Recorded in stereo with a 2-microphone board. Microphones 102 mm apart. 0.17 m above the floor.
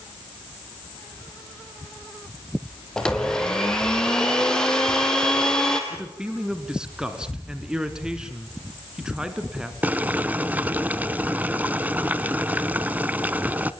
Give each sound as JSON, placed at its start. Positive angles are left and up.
{"t": 3.0, "sound": "a blender", "side_deg": 5, "distance_m": 3.0}
{"t": 5.9, "sound": "a man speaking", "side_deg": -5, "distance_m": 2.0}
{"t": 9.8, "sound": "boiling", "side_deg": -15, "distance_m": 0.8}